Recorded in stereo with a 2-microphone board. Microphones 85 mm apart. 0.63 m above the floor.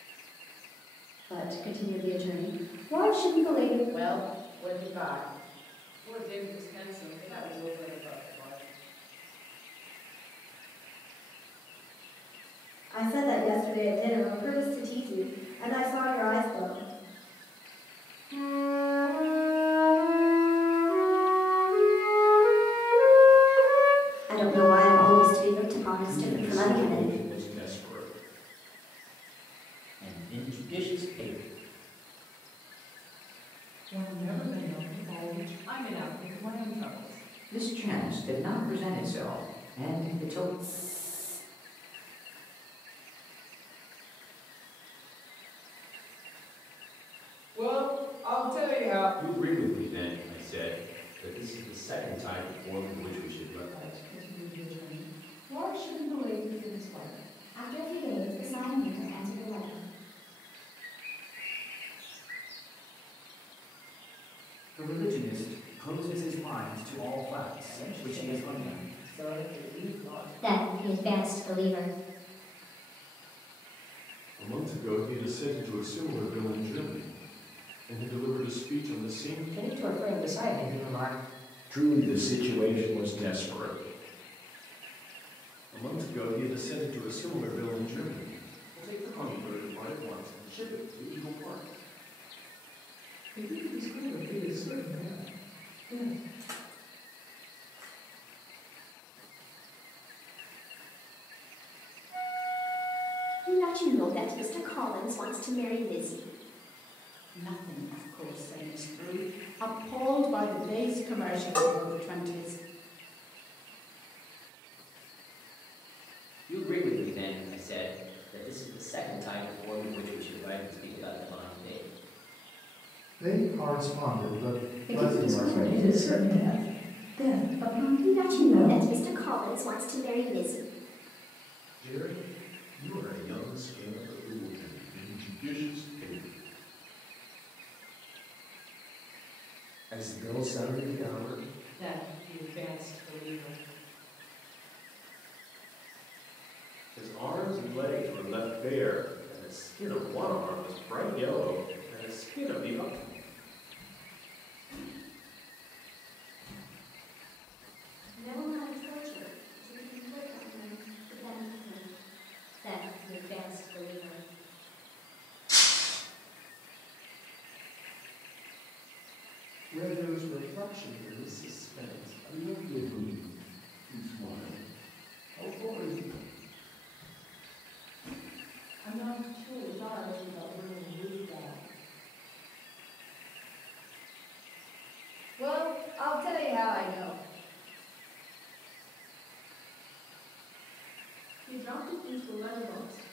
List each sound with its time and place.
1.3 s a woman speaking: 30° left (ahead or behind), 0.9 m
3.9 s a woman speaking: 20° right (ahead or behind), 1.1 m
6.0 s a woman speaking: centre (ahead or behind), 1.5 m
12.9 s a woman speaking: 40° left (ahead or behind), 0.8 m
18.3 s a flute: 35° right (ahead or behind), 1.5 m
24.3 s a woman speaking: 10° right (ahead or behind), 0.9 m
26.0 s a man speaking: 25° right (ahead or behind), 1.9 m
30.0 s a man speaking: 5° right (ahead or behind), 0.6 m
33.9 s a woman speaking: 25° right (ahead or behind), 0.6 m
35.7 s a woman speaking: 5° left (ahead or behind), 1.4 m
37.5 s a man speaking: 15° right (ahead or behind), 0.7 m
40.6 s a hiss: 5° right (ahead or behind), 1.0 m
47.5 s a woman speaking: 65° right (ahead or behind), 1.7 m
49.2 s a man speaking: 55° right (ahead or behind), 1.9 m
53.7 s a woman speaking: 40° right (ahead or behind), 1.6 m
57.5 s a woman speaking: 40° left (ahead or behind), 0.7 m
60.8 s a bird: 25° left (ahead or behind), 0.7 m
64.8 s a man speaking: 10° left (ahead or behind), 1.0 m
67.7 s a man speaking: 20° right (ahead or behind), 1.3 m
70.4 s a woman speaking: 5° left (ahead or behind), 0.7 m
74.4 s a man speaking: 40° right (ahead or behind), 1.7 m
79.5 s a man speaking: 40° right (ahead or behind), 0.7 m
81.7 s a man speaking: 20° right (ahead or behind), 0.5 m
85.7 s a man speaking: 15° left (ahead or behind), 0.6 m
88.8 s a man speaking: 45° right (ahead or behind), 1.7 m
93.3 s a woman speaking: 50° right (ahead or behind), 1.6 m
96.4 s crushing: 35° right (ahead or behind), 0.6 m
102.1 s a flute: 50° right (ahead or behind), 0.9 m
103.5 s a woman speaking: 15° left (ahead or behind), 0.6 m
107.3 s a woman speaking: 5° left (ahead or behind), 0.6 m
111.5 s a bell: 15° left (ahead or behind), 0.9 m
116.5 s a man speaking: 35° left (ahead or behind), 0.6 m
123.2 s a man speaking: 40° right (ahead or behind), 1.0 m
124.9 s a woman speaking: 40° right (ahead or behind), 1.1 m
128.0 s a woman speaking: 25° right (ahead or behind), 0.7 m
131.8 s a man speaking: 65° right (ahead or behind), 1.8 m
134.6 s a man speaking: 10° right (ahead or behind), 0.8 m
139.9 s a man speaking: 10° right (ahead or behind), 0.6 m
141.8 s a woman speaking: 20° right (ahead or behind), 0.8 m
147.0 s a man speaking: centre (ahead or behind), 0.6 m
152.9 s a whoosh: 80° right, 1.5 m
158.2 s a woman speaking: 45° right (ahead or behind), 0.9 m
162.6 s a woman speaking: 20° left (ahead or behind), 0.6 m
165.5 s breaking glass: 45° left (ahead or behind), 0.7 m
169.7 s a man speaking: 45° right (ahead or behind), 0.7 m
172.2 s a man speaking: 55° right (ahead or behind), 1.8 m
176.1 s a whoosh: 20° left (ahead or behind), 0.7 m
178.8 s a woman speaking: 50° left (ahead or behind), 1.2 m
185.4 s a woman speaking: centre (ahead or behind), 0.9 m
191.5 s a woman speaking: 30° right (ahead or behind), 1.2 m